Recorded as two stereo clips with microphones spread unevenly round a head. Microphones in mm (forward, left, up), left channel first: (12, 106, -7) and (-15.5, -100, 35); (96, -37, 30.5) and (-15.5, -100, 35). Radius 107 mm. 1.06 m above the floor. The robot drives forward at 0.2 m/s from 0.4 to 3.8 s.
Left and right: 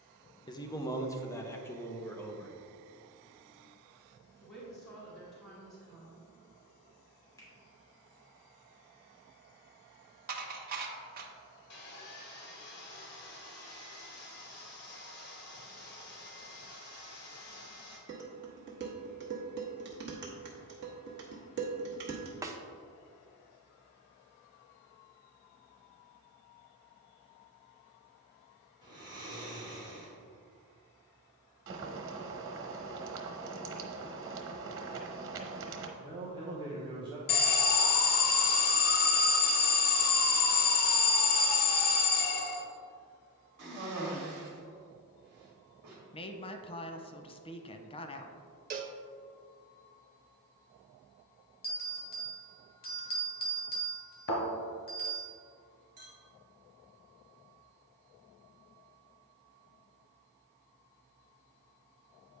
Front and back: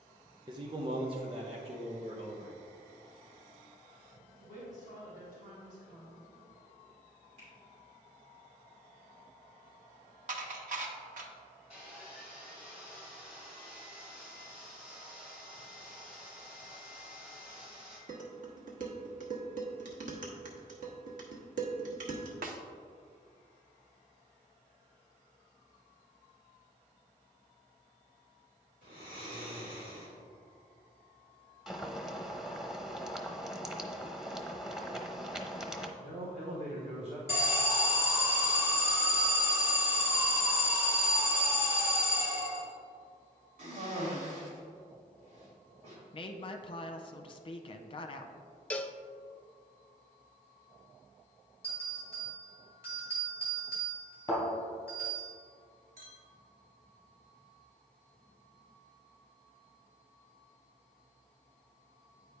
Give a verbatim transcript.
His evil moments for that afterworld were over. The witness saw that their time was come. No elevator goes up. Made my pile, so to speak, and got out.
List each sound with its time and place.
0.5 s a man speaking: 145° left, 0.6 m; by 2.5 s 160° left, 0.9 m
4.4 s a woman speaking: 170° left, 1.5 m
7.4 s a finger snap: 155° left, 2 m
10.3 s dishes clattering: 140° right, 0.7 m
11.7 s sawing: 125° left, 1.2 m
18.1 s dishes clattering: 135° right, 1.1 m
22.4 s a snare drum: 175° right, 0.5 m
28.8 s snoring: 170° right, 2.5 m
31.7 s boiling: 65° right, 1.1 m
36.0 s a man speaking: 170° right, 1.0 m
37.3 s an alarm: 130° left, 0.8 m
43.6 s a cough: 140° right, 2.5 m
46.1 s a woman speaking: 45° left, 0.5 m
48.7 s a cowbell: 50° right, 0.5 m
51.6 s a bell: 135° left, 1.4 m
54.3 s a thud: 105° left, 2 m
56.0 s a clink: 150° right, 1.2 m